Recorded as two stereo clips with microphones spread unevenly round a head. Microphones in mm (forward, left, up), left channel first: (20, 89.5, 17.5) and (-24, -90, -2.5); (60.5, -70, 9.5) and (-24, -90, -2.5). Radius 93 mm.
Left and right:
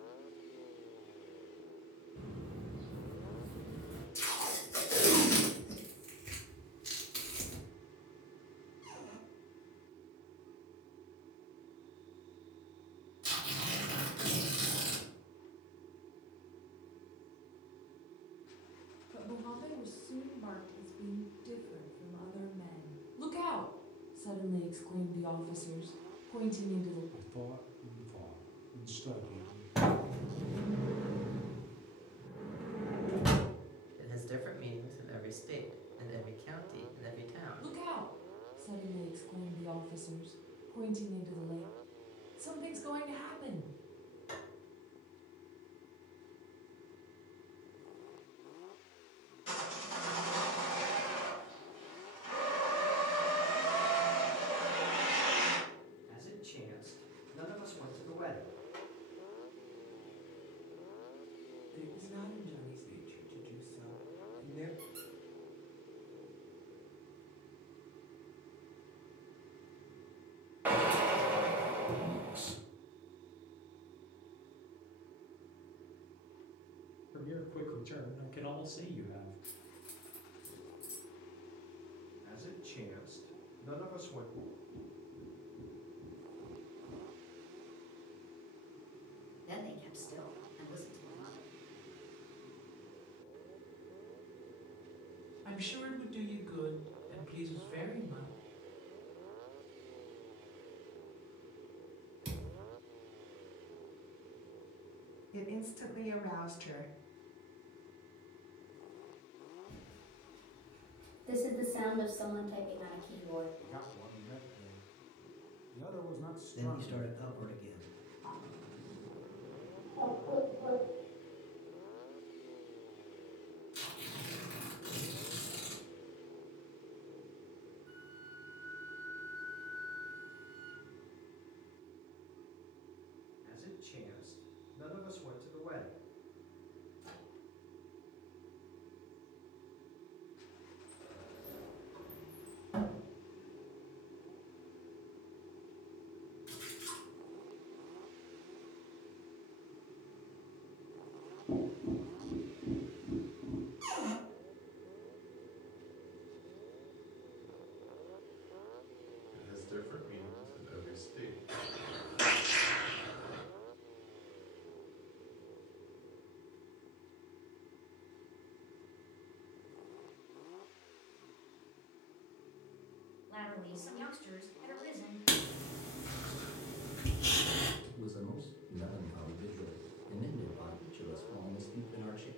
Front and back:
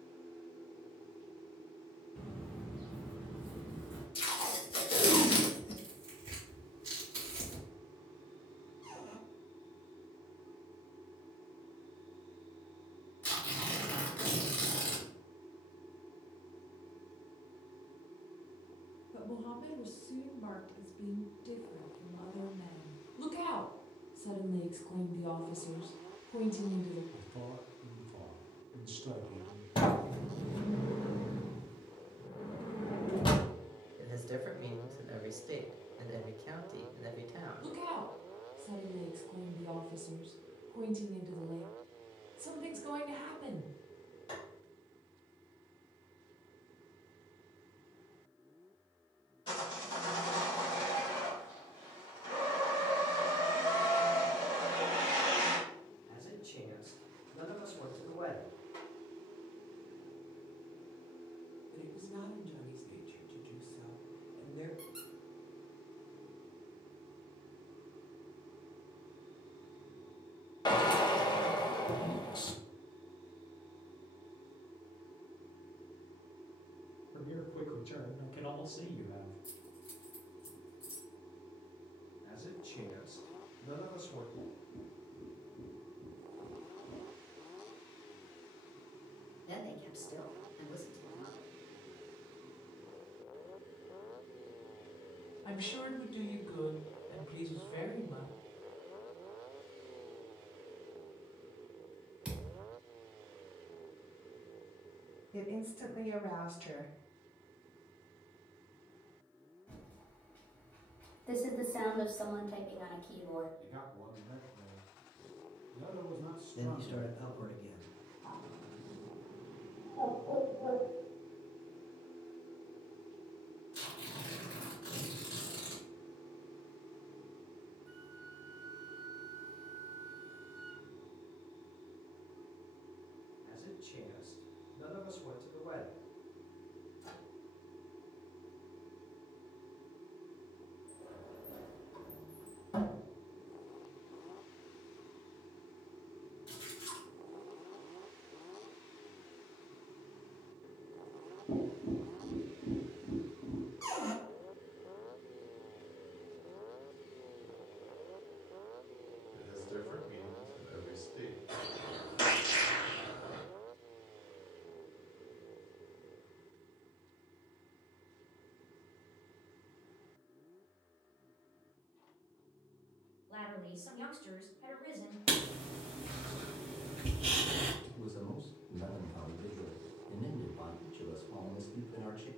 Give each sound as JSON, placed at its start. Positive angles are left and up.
{"t": 2.1, "sound": "footsteps", "azimuth_deg": -55, "distance_m": 1.5}
{"t": 4.2, "sound": "tape being pulled", "azimuth_deg": 0, "distance_m": 0.8}
{"t": 5.8, "sound": "tearing paper", "azimuth_deg": 150, "distance_m": 1.0}
{"t": 8.8, "sound": "a cupboard door", "azimuth_deg": 10, "distance_m": 1.4}
{"t": 13.2, "sound": "tearing paper", "azimuth_deg": -40, "distance_m": 1.5}
{"t": 19.1, "sound": "a woman speaking", "azimuth_deg": 10, "distance_m": 0.7}
{"t": 23.2, "sound": "a woman speaking", "azimuth_deg": 5, "distance_m": 0.8}
{"t": 27.1, "sound": "a man speaking", "azimuth_deg": -160, "distance_m": 0.5}
{"t": 29.8, "sound": "a sliding door", "azimuth_deg": -15, "distance_m": 0.6}
{"t": 34.0, "sound": "a man speaking", "azimuth_deg": -120, "distance_m": 0.7}
{"t": 37.6, "sound": "a woman speaking", "azimuth_deg": -170, "distance_m": 0.8}
{"t": 44.3, "sound": "tapping", "azimuth_deg": 25, "distance_m": 1.2}
{"t": 49.5, "sound": "sawing", "azimuth_deg": 20, "distance_m": 1.6}
{"t": 56.1, "sound": "a man speaking", "azimuth_deg": 35, "distance_m": 1.4}
{"t": 58.7, "sound": "a snare drum", "azimuth_deg": 50, "distance_m": 1.8}
{"t": 61.7, "sound": "a woman speaking", "azimuth_deg": -5, "distance_m": 1.1}
{"t": 64.8, "sound": "a squeak", "azimuth_deg": -80, "distance_m": 1.0}
{"t": 70.7, "sound": "a drill", "azimuth_deg": -25, "distance_m": 0.5}
{"t": 77.1, "sound": "a man speaking", "azimuth_deg": 30, "distance_m": 0.8}
{"t": 79.4, "sound": "keys jangling", "azimuth_deg": 40, "distance_m": 1.3}
{"t": 82.2, "sound": "a man speaking", "azimuth_deg": -10, "distance_m": 1.5}
{"t": 84.3, "sound": "tapping", "azimuth_deg": -20, "distance_m": 1.1}
{"t": 89.5, "sound": "a woman speaking", "azimuth_deg": 25, "distance_m": 1.4}
{"t": 95.5, "sound": "a woman speaking", "azimuth_deg": -15, "distance_m": 1.2}
{"t": 102.2, "sound": "a thud", "azimuth_deg": -85, "distance_m": 1.3}
{"t": 105.3, "sound": "a woman speaking", "azimuth_deg": 65, "distance_m": 0.9}
{"t": 109.7, "sound": "typing on a keyboard", "azimuth_deg": -40, "distance_m": 1.5}
{"t": 113.6, "sound": "a man speaking", "azimuth_deg": 150, "distance_m": 0.6}
{"t": 116.5, "sound": "a man speaking", "azimuth_deg": 25, "distance_m": 0.6}
{"t": 118.2, "sound": "a bird", "azimuth_deg": 70, "distance_m": 0.9}
{"t": 123.7, "sound": "tearing paper", "azimuth_deg": 45, "distance_m": 1.8}
{"t": 127.9, "sound": "a flute", "azimuth_deg": -75, "distance_m": 0.9}
{"t": 133.4, "sound": "a man speaking", "azimuth_deg": -5, "distance_m": 1.3}
{"t": 137.0, "sound": "a microwave", "azimuth_deg": -30, "distance_m": 0.8}
{"t": 140.9, "sound": "a sliding door", "azimuth_deg": -10, "distance_m": 0.8}
{"t": 146.5, "sound": "a splash", "azimuth_deg": 0, "distance_m": 2.0}
{"t": 151.5, "sound": "tapping", "azimuth_deg": -10, "distance_m": 1.0}
{"t": 153.8, "sound": "a cupboard door", "azimuth_deg": -40, "distance_m": 0.8}
{"t": 159.3, "sound": "a man speaking", "azimuth_deg": 10, "distance_m": 1.6}
{"t": 161.5, "sound": "a bird", "azimuth_deg": 15, "distance_m": 1.5}
{"t": 173.3, "sound": "a woman speaking", "azimuth_deg": 30, "distance_m": 1.8}
{"t": 175.3, "sound": "writing", "azimuth_deg": 150, "distance_m": 0.5}
{"t": 177.8, "sound": "a man speaking", "azimuth_deg": 30, "distance_m": 1.2}